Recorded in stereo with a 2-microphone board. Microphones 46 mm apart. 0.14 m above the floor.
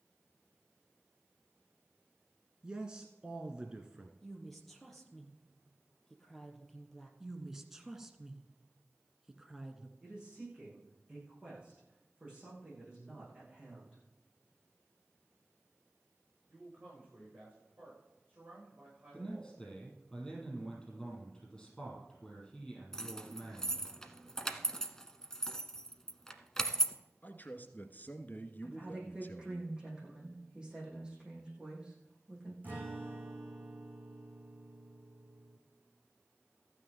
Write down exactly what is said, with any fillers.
Yes, all the different. You mistrust me, he cried, looking black. You mistrust me, he cried. Look- it is seeking a quest for something that is not at hand. You will come to a vast park, surrounded by high walls. The next day, Olenin went alone to the spot where he and the old man... I trust that someday you will let me tell you. I've had a good dream, gentlemen, he said in a strange voice, with an...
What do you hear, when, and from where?
2.6 s a man speaking: 20° right (ahead or behind), 1.3 m
4.2 s a woman speaking: 5° left (ahead or behind), 3 m
7.2 s a woman speaking: 10° right (ahead or behind), 1.6 m
10.0 s a man speaking: 20° right (ahead or behind), 9.5 m
16.5 s a man speaking: 35° right (ahead or behind), 10 m
19.1 s a man speaking: 15° left (ahead or behind), 5 m
22.9 s keys jangling: 10° left (ahead or behind), 1.2 m
27.2 s a man speaking: 40° left (ahead or behind), 1.5 m
28.6 s a woman speaking: 20° right (ahead or behind), 6.5 m
32.6 s a guitar: 35° right (ahead or behind), 4 m